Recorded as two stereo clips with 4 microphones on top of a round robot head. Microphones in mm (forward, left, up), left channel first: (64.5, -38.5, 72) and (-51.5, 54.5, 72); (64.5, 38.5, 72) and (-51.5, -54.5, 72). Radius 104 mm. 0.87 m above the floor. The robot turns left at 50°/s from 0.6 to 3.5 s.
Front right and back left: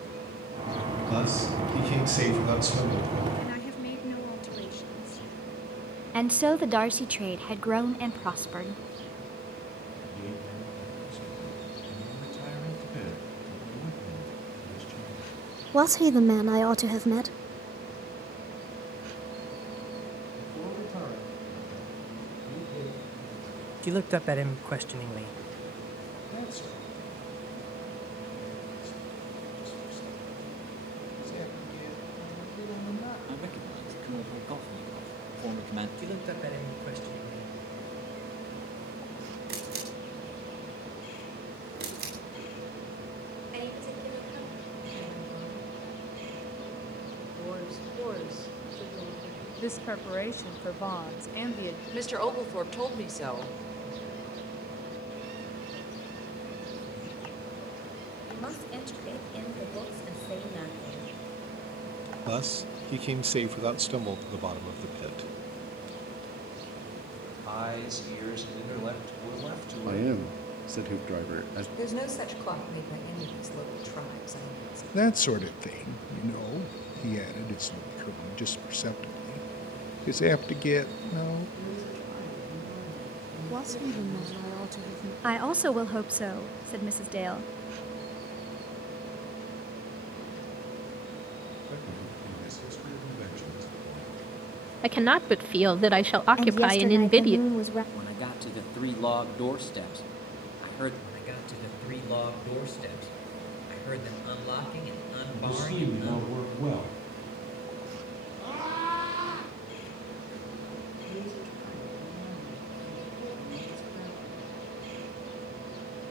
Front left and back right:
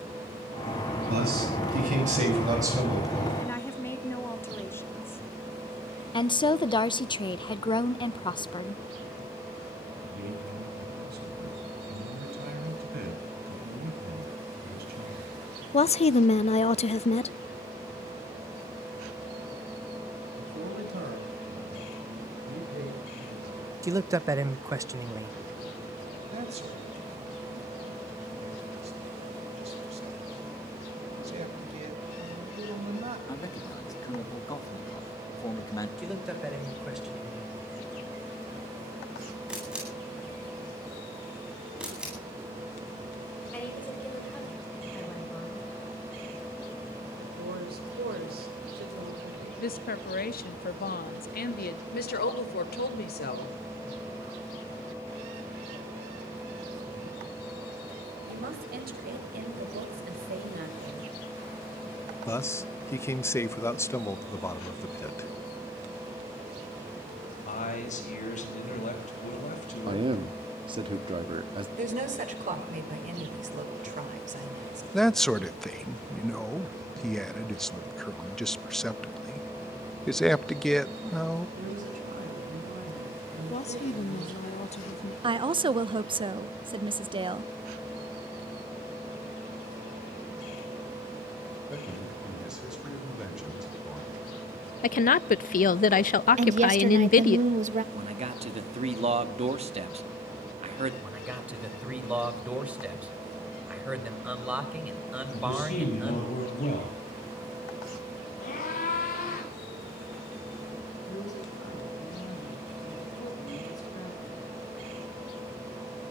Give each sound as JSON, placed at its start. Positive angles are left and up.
{"t": 1.1, "sound": "a man speaking", "azimuth_deg": -130, "distance_m": 8.5}
{"t": 3.4, "sound": "a woman speaking", "azimuth_deg": -30, "distance_m": 1.9}
{"t": 6.1, "sound": "a woman speaking", "azimuth_deg": 65, "distance_m": 0.9}
{"t": 10.0, "sound": "a man speaking", "azimuth_deg": -125, "distance_m": 5.0}
{"t": 15.7, "sound": "a woman speaking", "azimuth_deg": 75, "distance_m": 0.6}
{"t": 20.4, "sound": "a man speaking", "azimuth_deg": -150, "distance_m": 7.0}
{"t": 23.8, "sound": "a man speaking", "azimuth_deg": -165, "distance_m": 0.6}
{"t": 26.3, "sound": "a man speaking", "azimuth_deg": -95, "distance_m": 5.5}
{"t": 33.3, "sound": "a man speaking", "azimuth_deg": 105, "distance_m": 2.0}
{"t": 36.0, "sound": "a man speaking", "azimuth_deg": 135, "distance_m": 5.0}
{"t": 39.5, "sound": "a camera shutter", "azimuth_deg": 135, "distance_m": 9.0}
{"t": 43.5, "sound": "a woman speaking", "azimuth_deg": 120, "distance_m": 5.0}
{"t": 47.2, "sound": "a woman speaking", "azimuth_deg": -135, "distance_m": 4.5}
{"t": 49.6, "sound": "a woman speaking", "azimuth_deg": 35, "distance_m": 1.6}
{"t": 51.9, "sound": "a woman speaking", "azimuth_deg": 50, "distance_m": 3.0}
{"t": 58.3, "sound": "a woman speaking", "azimuth_deg": -125, "distance_m": 5.5}
{"t": 62.3, "sound": "a man speaking", "azimuth_deg": 105, "distance_m": 0.8}
{"t": 67.5, "sound": "a man speaking", "azimuth_deg": 80, "distance_m": 6.0}
{"t": 69.9, "sound": "a man speaking", "azimuth_deg": 165, "distance_m": 2.0}
{"t": 71.8, "sound": "a woman speaking", "azimuth_deg": -105, "distance_m": 4.5}
{"t": 74.9, "sound": "a man speaking", "azimuth_deg": -50, "distance_m": 0.8}
{"t": 81.6, "sound": "a woman speaking", "azimuth_deg": -175, "distance_m": 8.5}
{"t": 83.5, "sound": "a woman speaking", "azimuth_deg": 75, "distance_m": 1.3}
{"t": 85.2, "sound": "a woman speaking", "azimuth_deg": -145, "distance_m": 0.8}
{"t": 91.7, "sound": "a man speaking", "azimuth_deg": 135, "distance_m": 5.0}
{"t": 94.8, "sound": "a woman speaking", "azimuth_deg": 60, "distance_m": 0.5}
{"t": 96.4, "sound": "a woman speaking", "azimuth_deg": -110, "distance_m": 1.2}
{"t": 97.9, "sound": "a man speaking", "azimuth_deg": -95, "distance_m": 2.0}
{"t": 101.0, "sound": "a man speaking", "azimuth_deg": -60, "distance_m": 4.0}
{"t": 105.3, "sound": "a man speaking", "azimuth_deg": 80, "distance_m": 7.0}
{"t": 108.4, "sound": "a scream", "azimuth_deg": 80, "distance_m": 9.0}
{"t": 111.1, "sound": "a woman speaking", "azimuth_deg": 105, "distance_m": 9.0}